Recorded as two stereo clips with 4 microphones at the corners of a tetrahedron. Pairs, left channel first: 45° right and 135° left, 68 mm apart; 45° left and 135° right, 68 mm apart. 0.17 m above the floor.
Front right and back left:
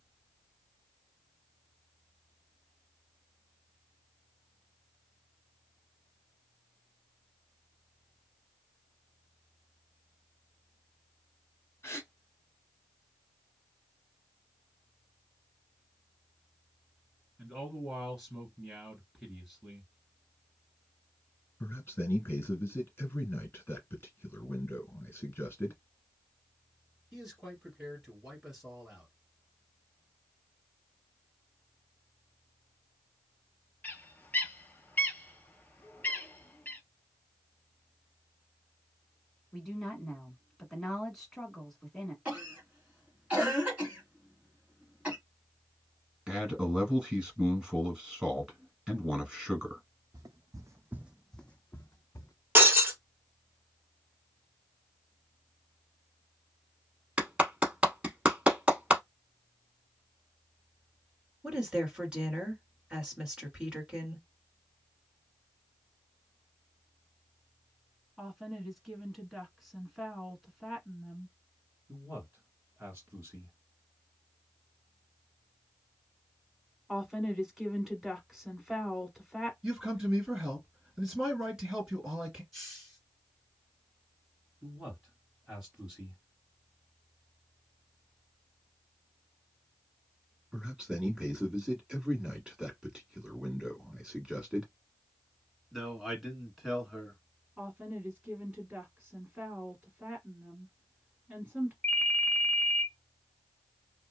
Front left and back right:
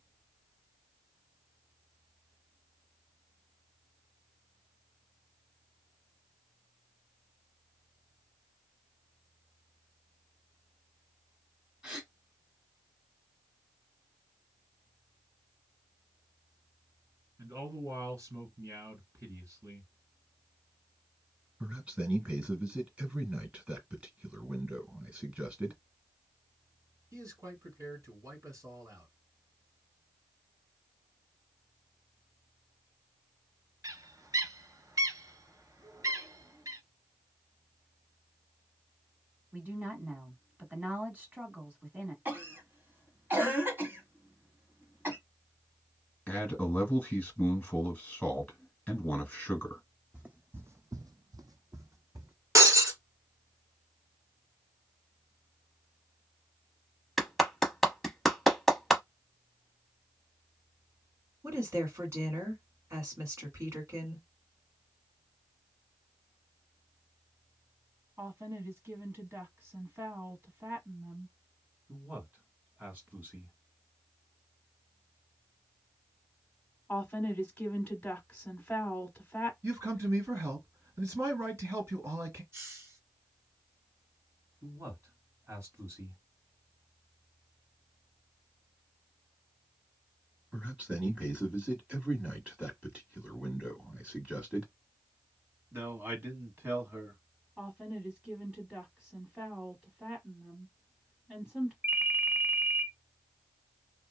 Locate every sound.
11.8 s a gasp: 70° right, 1.6 m
17.4 s a man speaking: 140° right, 2 m
21.6 s a man speaking: 80° right, 1.8 m
27.1 s a man speaking: 150° right, 2.0 m
33.8 s a bird: 105° right, 0.6 m
39.5 s a woman speaking: 125° right, 1.4 m
42.2 s a cough: 165° right, 1.4 m
46.3 s a man speaking: 80° left, 1.7 m
50.1 s footsteps: 155° left, 0.8 m; by 52.3 s 85° right, 1.0 m
52.5 s breaking glass: 170° right, 1.2 m
57.2 s a clap: 130° left, 0.8 m
61.4 s a woman speaking: 150° right, 1.7 m
68.2 s a woman speaking: 135° right, 1.2 m
71.9 s a man speaking: 175° left, 1.8 m
76.9 s a woman speaking: 70° left, 1.0 m
79.6 s a man speaking: 145° right, 2 m
82.5 s a hiss: 125° right, 1.8 m
84.6 s a man speaking: 155° right, 2 m
90.5 s a man speaking: 175° right, 1.4 m
95.7 s a man speaking: 140° right, 1.2 m
97.6 s a woman speaking: 165° left, 1.4 m
101.8 s a ringtone: 105° right, 0.5 m